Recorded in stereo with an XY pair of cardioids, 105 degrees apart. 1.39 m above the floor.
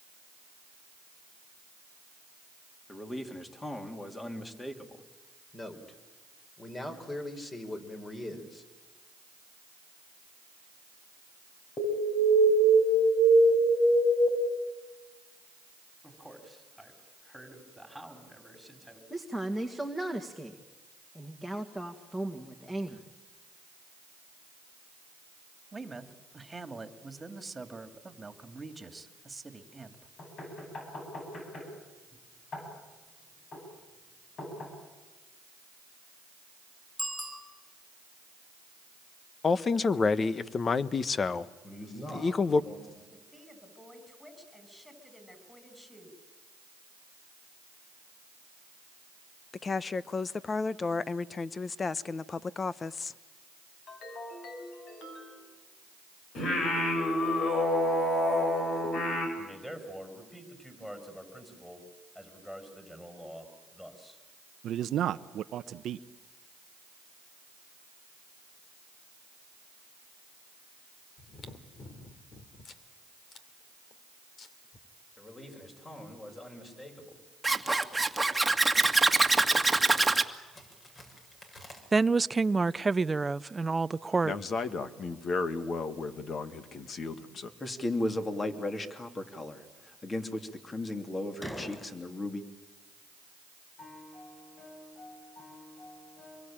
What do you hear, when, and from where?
2.9 s a man speaking: 20° left, 3.5 m
5.5 s a man speaking: 30° left, 5 m
11.8 s an alarm: 55° left, 7 m
16.0 s a man speaking: 5° left, 5 m
19.1 s a woman speaking: 10° left, 2 m
25.7 s a man speaking: 15° right, 2.5 m
30.2 s knocking: 50° left, 9.5 m
37.0 s a bicycle bell: 15° left, 9.5 m
39.4 s a man speaking: 40° left, 1.0 m
41.6 s a man speaking: 40° left, 7 m
43.1 s a woman speaking: 10° left, 6.5 m
49.5 s a woman speaking: 35° left, 0.9 m
53.9 s a ringtone: 65° left, 6.5 m
56.4 s singing: 65° left, 7 m
59.4 s a man speaking: 10° left, 6 m
64.6 s a man speaking: 65° right, 0.8 m
71.2 s chewing: 55° left, 2.5 m
75.2 s a man speaking: 30° left, 7.5 m
77.4 s a zipper: 5° right, 2 m
80.3 s a crack: 40° left, 6.5 m
81.9 s a woman speaking: 15° right, 0.6 m
84.2 s a man speaking: 55° left, 2 m
87.6 s a man speaking: 30° left, 3 m
91.4 s a door slam: 10° left, 8 m
93.8 s a piano: 45° left, 8.5 m